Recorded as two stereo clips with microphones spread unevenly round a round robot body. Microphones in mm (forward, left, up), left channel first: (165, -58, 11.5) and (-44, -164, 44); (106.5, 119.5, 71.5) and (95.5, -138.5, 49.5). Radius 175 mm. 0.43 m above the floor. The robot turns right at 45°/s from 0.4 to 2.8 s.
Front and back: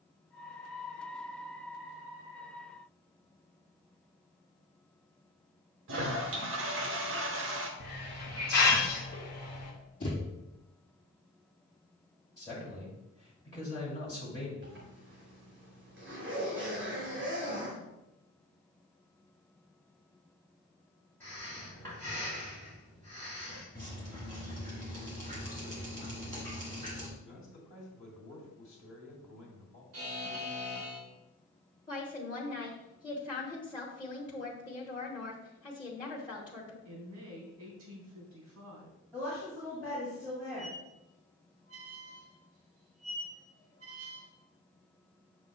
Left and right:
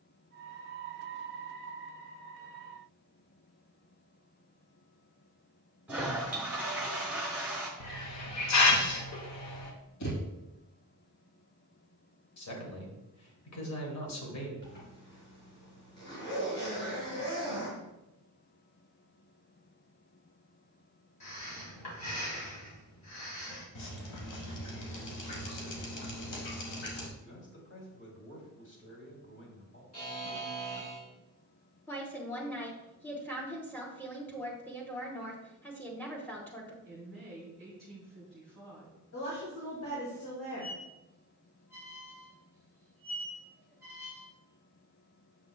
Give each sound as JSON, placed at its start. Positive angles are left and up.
{"t": 5.9, "sound": "a toilet flushing", "azimuth_deg": -170, "distance_m": 1.0}
{"t": 7.8, "sound": "a hiss", "azimuth_deg": 75, "distance_m": 1.0}
{"t": 10.0, "sound": "a thud", "azimuth_deg": 80, "distance_m": 3.0}
{"t": 12.4, "sound": "a man speaking", "azimuth_deg": 100, "distance_m": 1.7}
{"t": 14.6, "sound": "a zipper", "azimuth_deg": 145, "distance_m": 1.9}
{"t": 21.2, "sound": "breathing", "azimuth_deg": 110, "distance_m": 2.5}
{"t": 23.8, "sound": "dripping", "azimuth_deg": 110, "distance_m": 0.9}
{"t": 27.2, "sound": "a man speaking", "azimuth_deg": 45, "distance_m": 2.5}
{"t": 29.9, "sound": "a buzzer", "azimuth_deg": 155, "distance_m": 2.5}
{"t": 31.9, "sound": "a woman speaking", "azimuth_deg": 5, "distance_m": 1.3}
{"t": 36.9, "sound": "a woman speaking", "azimuth_deg": 180, "distance_m": 3.0}
{"t": 39.1, "sound": "a woman speaking", "azimuth_deg": 115, "distance_m": 1.8}
{"t": 40.6, "sound": "a squeak", "azimuth_deg": 175, "distance_m": 2.0}